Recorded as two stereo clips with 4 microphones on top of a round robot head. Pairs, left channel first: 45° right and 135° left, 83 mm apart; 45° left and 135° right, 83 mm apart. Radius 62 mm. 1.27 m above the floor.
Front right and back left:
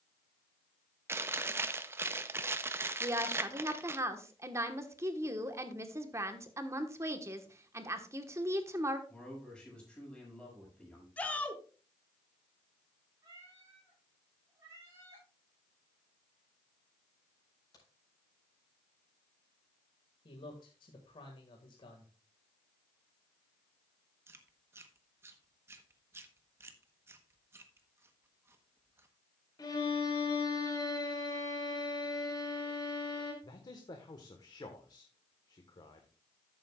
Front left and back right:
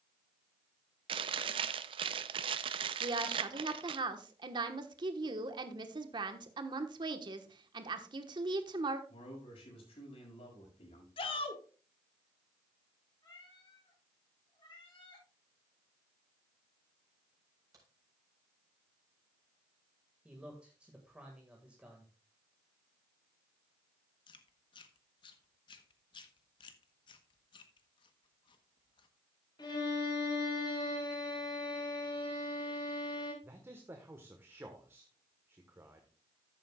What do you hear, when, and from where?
1.1 s chewing: 160° right, 0.6 m
3.0 s a woman speaking: 165° right, 1.3 m
9.1 s a man speaking: 40° left, 6.5 m
11.2 s a shout: 30° left, 1.6 m
13.2 s a cat meowing: 80° left, 8 m
17.7 s a crack: 85° right, 4.5 m
20.2 s a man speaking: 60° right, 1.8 m
24.3 s chewing: 75° left, 1.0 m
29.6 s a violin: 5° left, 4 m
33.4 s a man speaking: 75° right, 1.3 m